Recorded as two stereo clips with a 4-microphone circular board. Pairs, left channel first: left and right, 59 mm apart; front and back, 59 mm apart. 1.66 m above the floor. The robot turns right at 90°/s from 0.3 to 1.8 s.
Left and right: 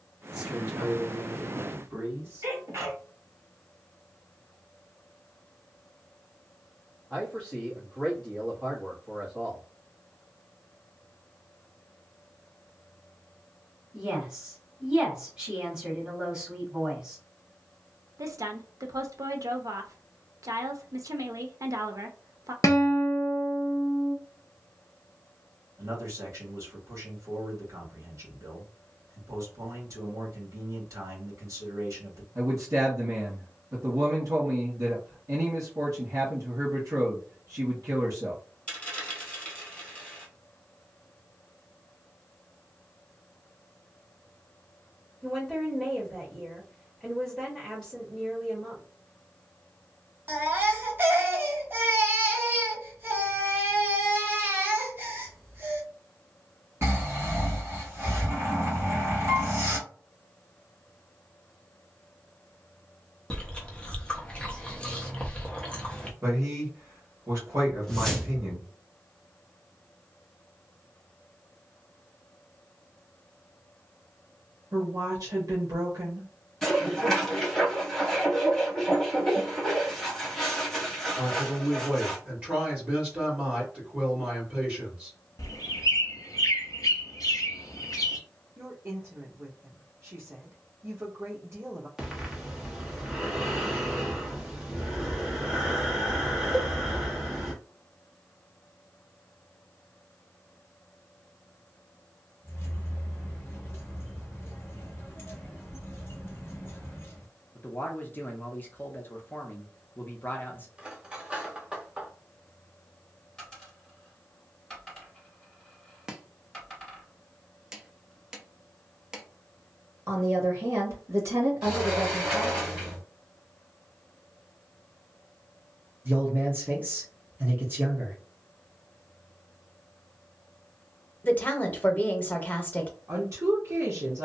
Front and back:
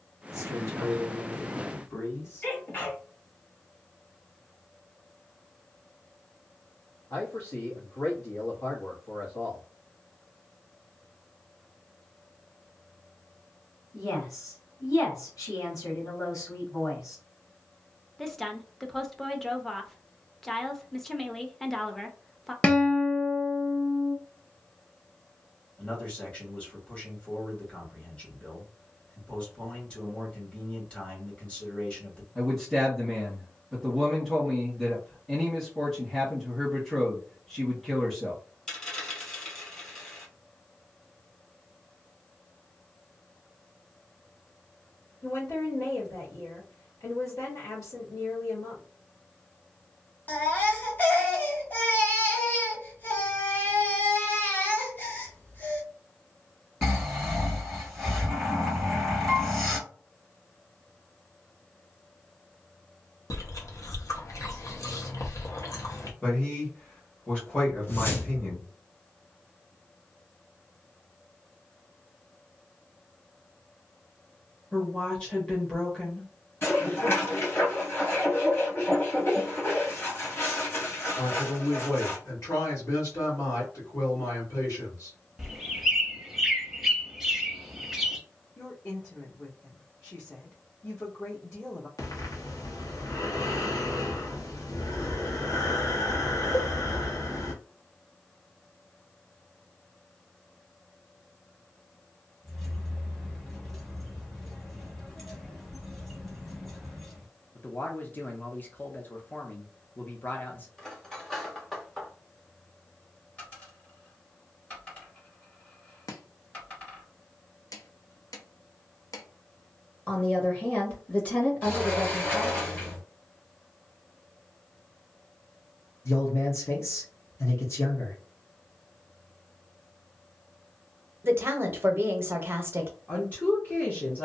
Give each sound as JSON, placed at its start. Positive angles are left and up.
{"t": 0.3, "sound": "a man speaking", "azimuth_deg": 180, "distance_m": 1.7}
{"t": 2.4, "sound": "a sneeze", "azimuth_deg": -55, "distance_m": 1.1}
{"t": 7.1, "sound": "a man speaking", "azimuth_deg": -10, "distance_m": 0.9}
{"t": 13.9, "sound": "a woman speaking", "azimuth_deg": -20, "distance_m": 1.5}
{"t": 18.2, "sound": "a woman speaking", "azimuth_deg": -85, "distance_m": 0.5}
{"t": 22.6, "sound": "a guitar", "azimuth_deg": 70, "distance_m": 0.5}
{"t": 25.8, "sound": "a man speaking", "azimuth_deg": -70, "distance_m": 1.4}
{"t": 32.4, "sound": "a man speaking", "azimuth_deg": -85, "distance_m": 1.1}
{"t": 38.7, "sound": "a dropped coin", "azimuth_deg": 60, "distance_m": 1.7}
{"t": 45.2, "sound": "a woman speaking", "azimuth_deg": 0, "distance_m": 1.2}
{"t": 50.3, "sound": "a baby crying", "azimuth_deg": -50, "distance_m": 0.8}
{"t": 56.8, "sound": "snoring", "azimuth_deg": -75, "distance_m": 1.9}
{"t": 59.3, "sound": "a piano", "azimuth_deg": -50, "distance_m": 1.7}
{"t": 63.3, "sound": "chewing", "azimuth_deg": 20, "distance_m": 0.7}
{"t": 66.2, "sound": "a man speaking", "azimuth_deg": -60, "distance_m": 1.4}
{"t": 67.9, "sound": "a whoosh", "azimuth_deg": 10, "distance_m": 0.7}
{"t": 74.7, "sound": "a woman speaking", "azimuth_deg": -75, "distance_m": 0.8}
{"t": 76.6, "sound": "dishes clattering", "azimuth_deg": 10, "distance_m": 1.1}
{"t": 81.2, "sound": "a man speaking", "azimuth_deg": -25, "distance_m": 1.3}
{"t": 85.4, "sound": "a bird", "azimuth_deg": 95, "distance_m": 0.6}
{"t": 88.6, "sound": "a woman speaking", "azimuth_deg": -50, "distance_m": 1.0}
{"t": 92.0, "sound": "breathing", "azimuth_deg": -10, "distance_m": 0.9}
{"t": 96.5, "sound": "a cowbell", "azimuth_deg": -10, "distance_m": 0.5}
{"t": 102.4, "sound": "keys jangling", "azimuth_deg": 85, "distance_m": 1.0}
{"t": 107.5, "sound": "a man speaking", "azimuth_deg": 45, "distance_m": 0.6}
{"t": 110.8, "sound": "cutlery clinking", "azimuth_deg": -60, "distance_m": 0.8}
{"t": 113.4, "sound": "a dropped coin", "azimuth_deg": 25, "distance_m": 1.5}
{"t": 116.1, "sound": "chopping", "azimuth_deg": -15, "distance_m": 0.6}
{"t": 120.1, "sound": "a woman speaking", "azimuth_deg": -65, "distance_m": 1.3}
{"t": 121.6, "sound": "a sliding door", "azimuth_deg": -30, "distance_m": 1.6}
{"t": 126.0, "sound": "a man speaking", "azimuth_deg": -35, "distance_m": 0.8}
{"t": 131.2, "sound": "a woman speaking", "azimuth_deg": 140, "distance_m": 0.6}
{"t": 133.1, "sound": "a woman speaking", "azimuth_deg": -55, "distance_m": 0.9}